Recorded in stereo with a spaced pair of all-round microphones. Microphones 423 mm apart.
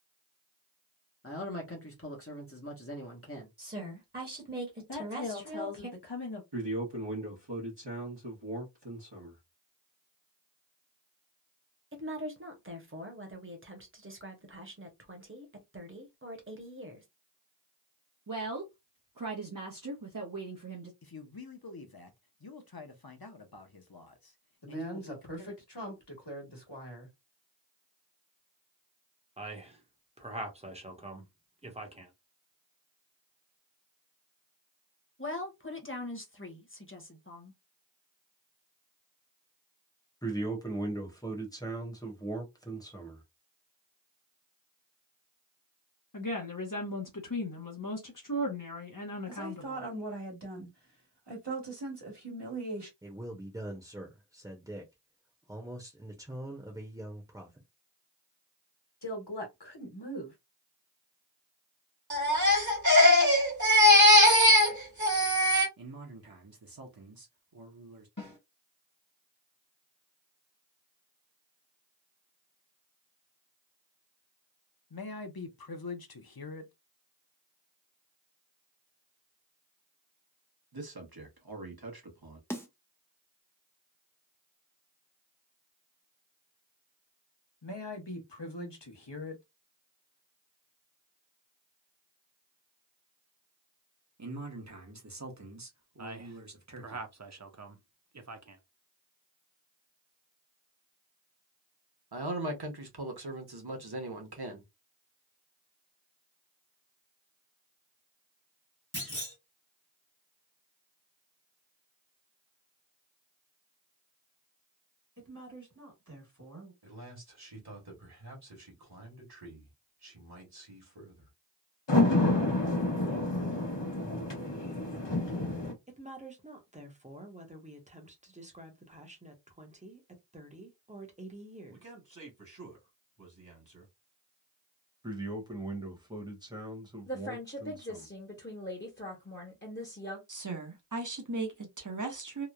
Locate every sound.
1.2 s a man speaking: 30° left (ahead or behind), 0.7 m
3.6 s a woman speaking: 20° right (ahead or behind), 1.0 m
4.9 s a woman speaking: 65° left (ahead or behind), 0.7 m
6.5 s a man speaking: 65° right (ahead or behind), 0.9 m
11.9 s a woman speaking: 30° right (ahead or behind), 0.8 m
18.3 s a woman speaking: 50° right (ahead or behind), 0.7 m
21.0 s a man speaking: 55° left (ahead or behind), 0.6 m
24.6 s a man speaking: 70° left (ahead or behind), 1.1 m
29.4 s a man speaking: 15° right (ahead or behind), 0.8 m
35.2 s a woman speaking: 30° left (ahead or behind), 0.7 m
40.2 s a man speaking: 10° left (ahead or behind), 1.0 m
46.1 s a woman speaking: 50° left (ahead or behind), 0.7 m
49.3 s a woman speaking: 70° right (ahead or behind), 1.3 m
53.0 s a man speaking: 10° right (ahead or behind), 0.6 m
59.0 s a woman speaking: 65° left (ahead or behind), 1.1 m
62.1 s a baby crying: 45° right (ahead or behind), 1.3 m
65.8 s a man speaking: 55° right (ahead or behind), 0.7 m
68.2 s a snare drum: 45° left (ahead or behind), 1.7 m
74.9 s a man speaking: 60° left (ahead or behind), 0.5 m
80.7 s a man speaking: 60° right (ahead or behind), 0.9 m
82.5 s a snare drum: 5° left (ahead or behind), 0.7 m
87.6 s a man speaking: 75° left (ahead or behind), 0.9 m
94.2 s a man speaking: 40° right (ahead or behind), 0.9 m
96.0 s a man speaking: 40° right (ahead or behind), 0.6 m
102.1 s a man speaking: 65° right (ahead or behind), 0.8 m
108.9 s a clunk: 30° left (ahead or behind), 1.4 m
115.2 s a woman speaking: 40° right (ahead or behind), 1.5 m
116.8 s a man speaking: 60° right (ahead or behind), 1.1 m
121.9 s a door slam: 80° left, 0.9 m
125.9 s a woman speaking: 15° right (ahead or behind), 0.8 m
131.7 s a man speaking: 45° right (ahead or behind), 1.6 m
135.0 s a man speaking: 10° right (ahead or behind), 0.9 m
137.1 s a woman speaking: 25° left (ahead or behind), 0.7 m
140.3 s a woman speaking: 45° right (ahead or behind), 0.8 m